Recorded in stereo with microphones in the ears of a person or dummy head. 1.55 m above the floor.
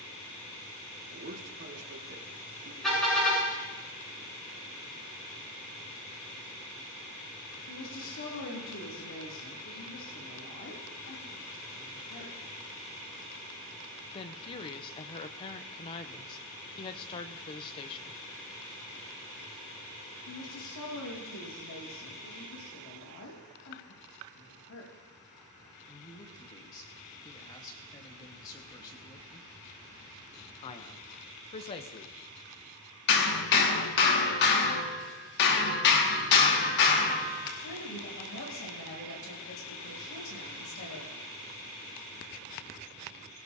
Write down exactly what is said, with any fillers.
Worst punishment that he was discovering to his face that he was still alive and very Then, furious at her apparent connivance, he had started for the station. He was discovering to his amazement that he was still alive and hurt. Can you lift the gates? He asked, handing him the Sir Percy to open. I am. Precisely. Where do you think my note saying that I would enter for the T K canteen instead of...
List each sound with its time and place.
1.1 s a man speaking: 60° right (ahead or behind), 2.0 m
2.8 s a car horn: centre (ahead or behind), 9 m
7.7 s a woman speaking: 70° left (ahead or behind), 3 m
14.1 s a woman speaking: 30° left (ahead or behind), 0.7 m
20.3 s a woman speaking: 80° left, 2.5 m
25.9 s a woman speaking: 20° left (ahead or behind), 1.4 m
30.6 s a man speaking: 35° left (ahead or behind), 0.8 m
33.1 s hammering: 60° left (ahead or behind), 1.9 m
37.6 s a woman speaking: 80° left, 8.5 m